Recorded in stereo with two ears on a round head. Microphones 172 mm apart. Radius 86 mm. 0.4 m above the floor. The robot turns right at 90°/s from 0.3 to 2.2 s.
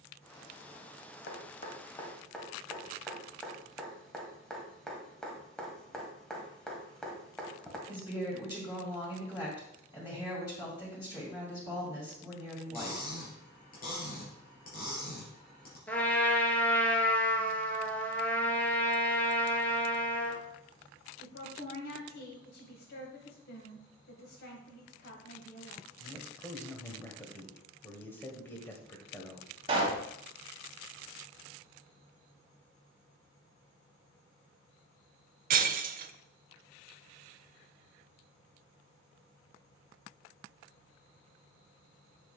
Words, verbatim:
His beard, which had grown long in neglect, and the hair which fell thick and straight round his baldness, were nearly white. Before pouring out tea, it should be stirred with a spoon, that the strength of each cup may be alike. Miss posing the home rapidly, for he is said to be a desperate fellow.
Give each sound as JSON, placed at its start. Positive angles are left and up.
{"t": 1.3, "sound": "dripping", "side_deg": 65, "distance_m": 1.8}
{"t": 7.9, "sound": "a woman speaking", "side_deg": 20, "distance_m": 2.5}
{"t": 12.7, "sound": "cutlery clinking", "side_deg": 50, "distance_m": 4.5}
{"t": 15.9, "sound": "a trumpet", "side_deg": 10, "distance_m": 1.6}
{"t": 21.2, "sound": "a woman speaking", "side_deg": 60, "distance_m": 2.5}
{"t": 26.0, "sound": "a man speaking", "side_deg": 10, "distance_m": 1.6}
{"t": 29.7, "sound": "a pop", "side_deg": -30, "distance_m": 3.0}
{"t": 35.5, "sound": "breaking glass", "side_deg": -45, "distance_m": 0.6}